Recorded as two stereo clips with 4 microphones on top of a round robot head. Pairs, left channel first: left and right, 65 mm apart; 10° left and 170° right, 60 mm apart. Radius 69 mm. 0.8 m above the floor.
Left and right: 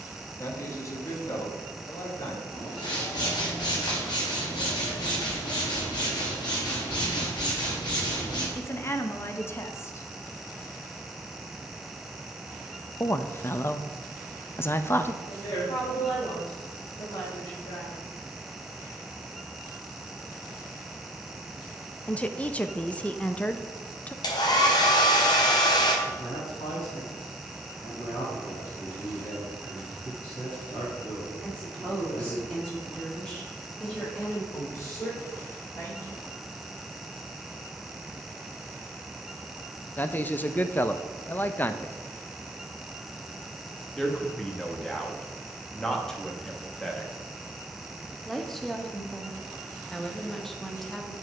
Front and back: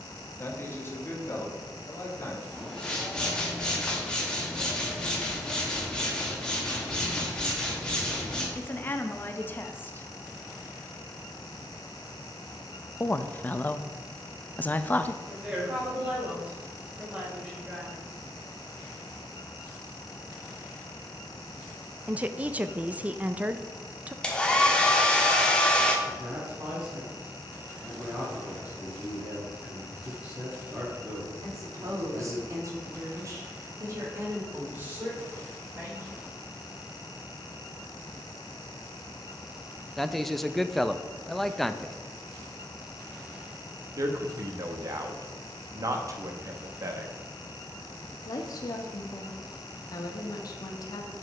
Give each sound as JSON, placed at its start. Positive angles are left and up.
{"t": 0.4, "sound": "a man speaking", "azimuth_deg": 55, "distance_m": 1.4}
{"t": 2.5, "sound": "a whoosh", "azimuth_deg": 90, "distance_m": 2.5}
{"t": 8.6, "sound": "a woman speaking", "azimuth_deg": 55, "distance_m": 1.0}
{"t": 13.0, "sound": "a woman speaking", "azimuth_deg": 60, "distance_m": 0.6}
{"t": 15.3, "sound": "a woman speaking", "azimuth_deg": 125, "distance_m": 3.5}
{"t": 22.1, "sound": "a woman speaking", "azimuth_deg": 145, "distance_m": 0.6}
{"t": 24.2, "sound": "a hair dryer", "azimuth_deg": 85, "distance_m": 1.4}
{"t": 26.1, "sound": "a man speaking", "azimuth_deg": 140, "distance_m": 4.0}
{"t": 31.4, "sound": "a woman speaking", "azimuth_deg": 165, "distance_m": 3.0}
{"t": 34.5, "sound": "a woman speaking", "azimuth_deg": 135, "distance_m": 3.0}
{"t": 40.0, "sound": "a man speaking", "azimuth_deg": 95, "distance_m": 0.5}
{"t": 44.0, "sound": "a man speaking", "azimuth_deg": 170, "distance_m": 1.2}
{"t": 48.2, "sound": "a woman speaking", "azimuth_deg": 5, "distance_m": 1.1}